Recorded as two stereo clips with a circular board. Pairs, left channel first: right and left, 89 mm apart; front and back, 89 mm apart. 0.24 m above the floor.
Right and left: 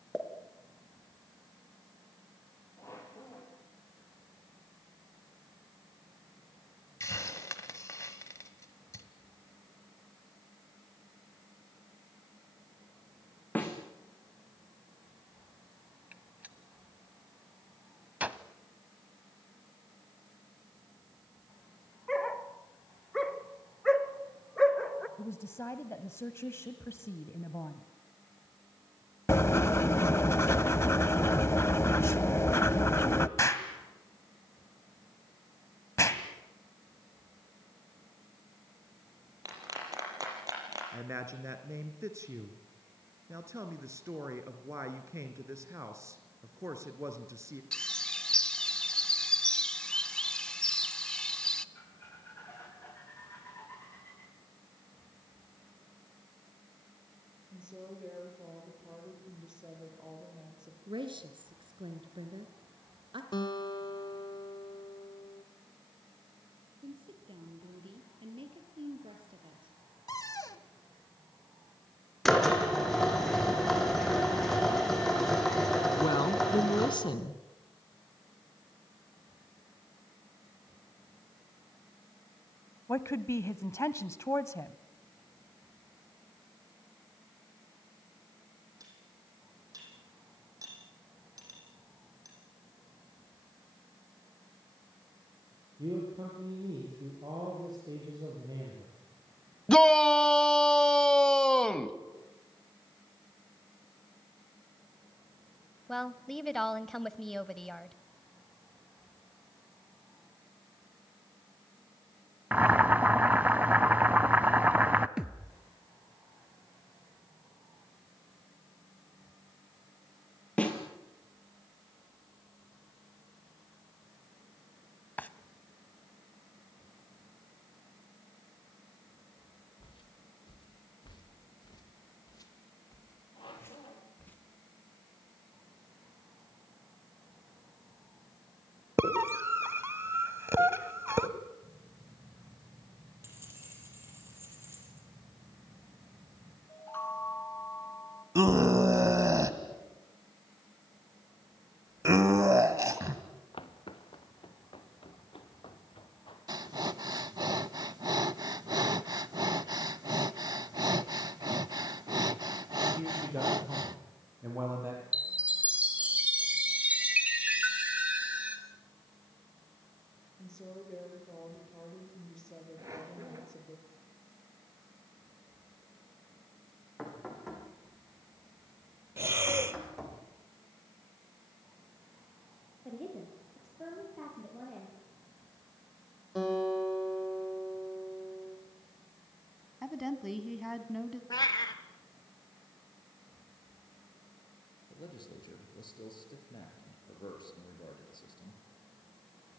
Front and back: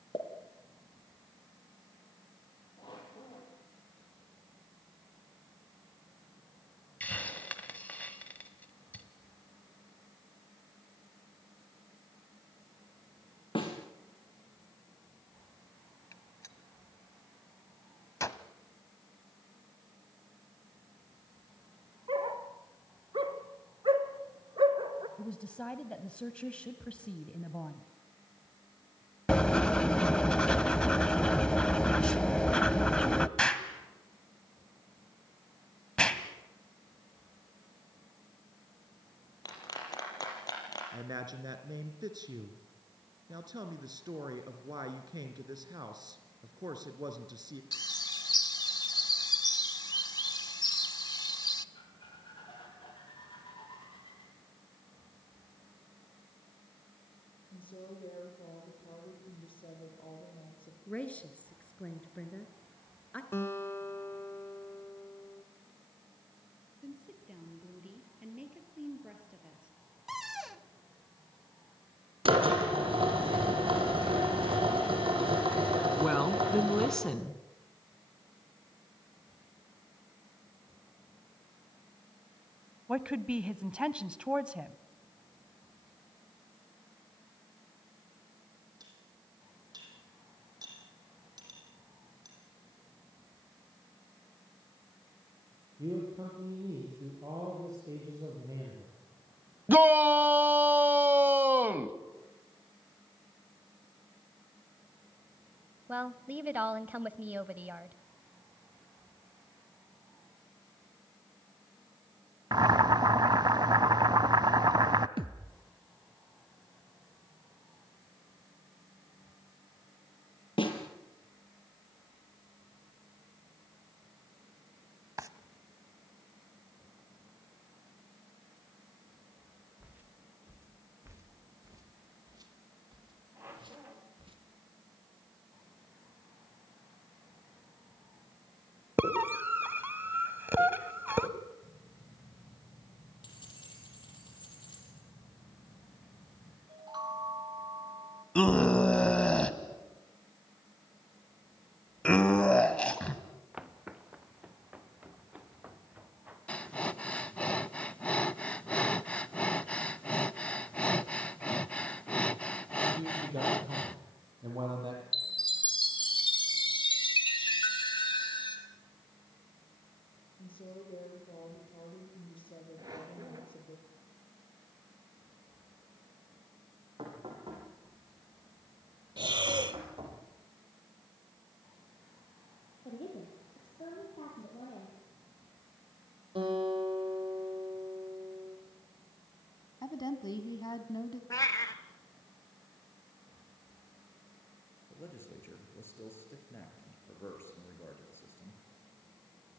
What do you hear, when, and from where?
0.1 s a pop: 10° right, 3 m
2.8 s a squeak: 30° right, 4.5 m
7.0 s a hiss: 60° right, 1.7 m
13.6 s a snare drum: 20° right, 4.5 m
16.1 s a gunshot: 25° left, 1.1 m
22.1 s a dog barking: 175° right, 1.6 m
25.2 s a woman speaking: 65° right, 1.3 m
29.3 s writing: 70° right, 0.7 m
33.4 s an explosion: 75° right, 1.8 m
39.5 s a clap: 45° left, 6 m
40.9 s a man speaking: 145° left, 3 m
47.7 s a bird: 10° right, 0.8 m
51.8 s a squeak: 25° right, 9 m
57.5 s a woman speaking: 10° left, 7 m
60.9 s a woman speaking: 75° left, 3 m
63.3 s a guitar: 60° right, 1.0 m
66.8 s a woman speaking: 105° left, 4.5 m
70.1 s a cupboard door: 95° right, 1.2 m
72.2 s a drill: 175° right, 5 m
75.9 s a woman speaking: 80° right, 1.9 m
82.9 s a woman speaking: 110° right, 1.1 m
88.8 s cutlery clinking: 140° left, 6 m
95.8 s a man speaking: 130° left, 6 m
99.7 s a shout: 160° right, 0.9 m
105.9 s a woman speaking: 170° right, 0.9 m
112.5 s boiling: 160° left, 0.7 m
115.2 s a thud: 170° left, 0.8 m
120.6 s a snare drum: 15° right, 4 m
125.2 s a drawer: 155° right, 0.9 m
129.8 s footsteps: 110° right, 4.5 m; by 134.3 s 160° right, 3.5 m
133.3 s a squeak: 115° right, 5 m
139.0 s a scream: 130° left, 1.6 m
141.6 s keys jangling: 25° left, 6 m
146.7 s a chime: 155° right, 1.2 m
148.3 s a scream: 70° left, 1.5 m
153.5 s footsteps: 100° right, 1.8 m; by 157.3 s 110° right, 4 m
156.5 s breathing: 70° left, 0.6 m
163.0 s a man speaking: 150° left, 8 m
165.1 s a chime: 15° left, 3 m
170.4 s a woman speaking: 10° right, 7 m
172.8 s a squeak: 140° left, 2.5 m
177.0 s knocking: straight behind, 8 m
179.2 s breathing: 150° left, 0.9 m
182.8 s a woman speaking: 5° left, 5 m
186.3 s a guitar: straight behind, 8.5 m
189.8 s a woman speaking: 5° left, 2 m
191.3 s a cat meowing: 50° right, 1.4 m
194.9 s a man speaking: 65° right, 5.5 m